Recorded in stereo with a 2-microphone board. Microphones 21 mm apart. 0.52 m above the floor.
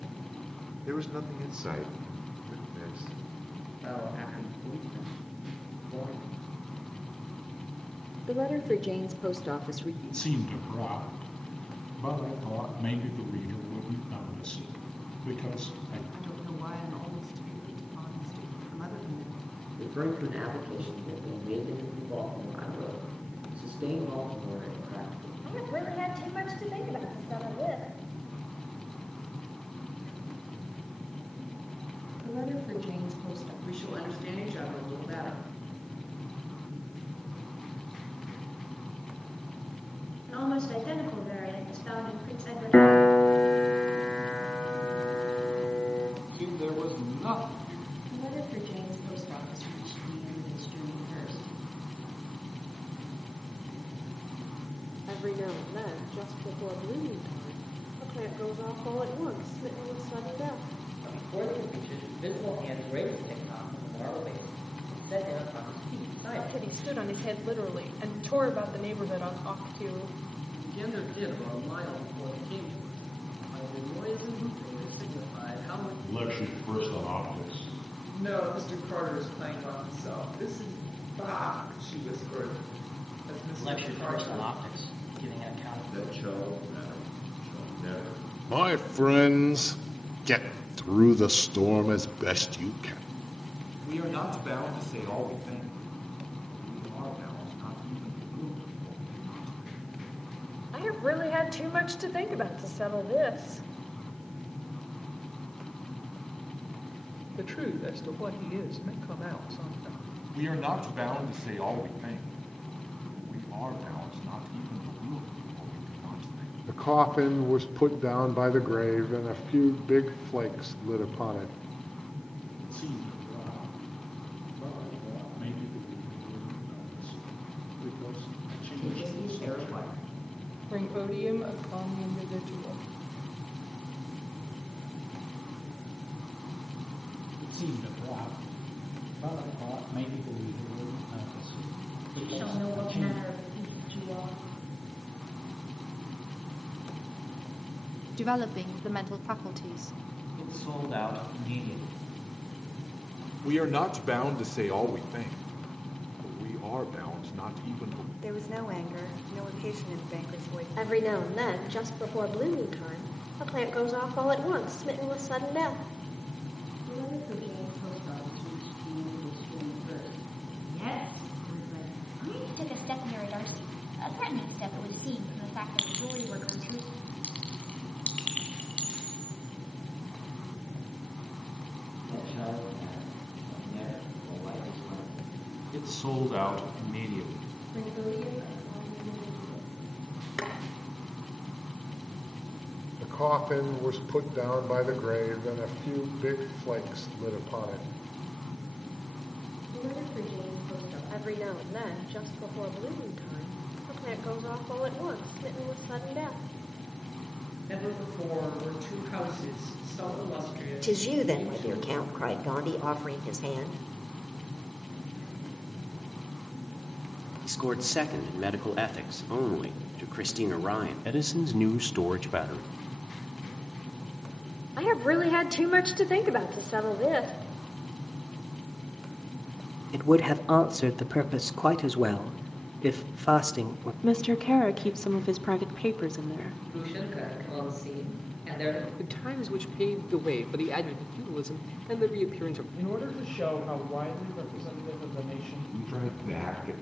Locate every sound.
0.9 s a man speaking: 30° right (ahead or behind), 1.6 m; by 3.2 s 65° right (ahead or behind), 3 m
3.7 s a man speaking: 15° left (ahead or behind), 9.5 m
8.3 s a woman speaking: 5° left (ahead or behind), 1.3 m
10.0 s a man speaking: 45° left (ahead or behind), 4 m
16.1 s a woman speaking: centre (ahead or behind), 5.5 m
19.8 s a man speaking: 60° right (ahead or behind), 8 m
25.4 s a woman speaking: 20° left (ahead or behind), 2.5 m
32.2 s a woman speaking: 5° right (ahead or behind), 4.5 m
33.6 s a woman speaking: 25° left (ahead or behind), 8 m
40.3 s a woman speaking: 45° left (ahead or behind), 8 m
42.7 s a piano: 45° left (ahead or behind), 3 m
46.2 s a man speaking: 70° right (ahead or behind), 4.5 m
48.1 s a woman speaking: 45° right (ahead or behind), 4.5 m
55.1 s a woman speaking: 35° right (ahead or behind), 1.6 m
61.0 s a man speaking: 65° left (ahead or behind), 7 m
66.5 s a woman speaking: 65° right (ahead or behind), 2.5 m
70.5 s a man speaking: 65° left (ahead or behind), 5 m
76.0 s a man speaking: 75° left (ahead or behind), 3.5 m
78.1 s a woman speaking: 10° right (ahead or behind), 7.5 m
83.5 s a man speaking: 60° right (ahead or behind), 3.5 m
85.9 s a man speaking: 40° left (ahead or behind), 7 m
88.5 s a man speaking: 30° right (ahead or behind), 0.7 m
93.8 s a man speaking: 15° left (ahead or behind), 5 m
100.7 s a woman speaking: 5° right (ahead or behind), 1.7 m
107.4 s a woman speaking: 20° left (ahead or behind), 2.5 m
110.3 s a man speaking: 35° right (ahead or behind), 3 m
116.7 s a man speaking: 15° left (ahead or behind), 1.1 m
122.6 s a man speaking: 80° left, 8 m
128.8 s a man speaking: 10° left (ahead or behind), 6.5 m
130.7 s a woman speaking: 15° right (ahead or behind), 3 m
137.4 s a man speaking: 50° right (ahead or behind), 2.5 m
142.2 s a woman speaking: 75° right (ahead or behind), 6 m
148.2 s a woman speaking: 20° right (ahead or behind), 0.6 m
150.4 s a man speaking: 70° left (ahead or behind), 4 m
153.4 s a man speaking: 15° right (ahead or behind), 1.2 m
158.2 s a woman speaking: 25° left (ahead or behind), 1.7 m
160.8 s a woman speaking: 40° left (ahead or behind), 2 m
166.9 s a woman speaking: 60° left (ahead or behind), 5.5 m
170.7 s a woman speaking: 80° right, 4.5 m
172.5 s a woman speaking: 65° left (ahead or behind), 2.5 m
175.8 s a clink: 80° left, 2.5 m
182.1 s a man speaking: 50° left (ahead or behind), 4.5 m
185.7 s a man speaking: 20° left (ahead or behind), 3 m
187.7 s a woman speaking: 25° right (ahead or behind), 10 m
190.4 s boiling: 10° left (ahead or behind), 4 m
193.0 s a man speaking: 35° right (ahead or behind), 2 m
199.7 s a woman speaking: 65° left (ahead or behind), 6.5 m
201.1 s a woman speaking: 50° right (ahead or behind), 2.5 m
207.7 s a woman speaking: 5° left (ahead or behind), 10 m
210.8 s a woman speaking: 30° left (ahead or behind), 1.8 m
217.4 s a man speaking: 25° right (ahead or behind), 1.3 m
221.1 s a man speaking: 15° left (ahead or behind), 0.9 m
224.8 s a woman speaking: 50° left (ahead or behind), 1.4 m
229.9 s a man speaking: 5° right (ahead or behind), 0.8 m
234.0 s a woman speaking: 25° left (ahead or behind), 1.0 m
236.7 s a man speaking: 10° right (ahead or behind), 8.5 m
239.0 s a man speaking: 40° left (ahead or behind), 1.0 m
242.8 s a woman speaking: 35° left (ahead or behind), 2 m
245.7 s a man speaking: 10° right (ahead or behind), 4 m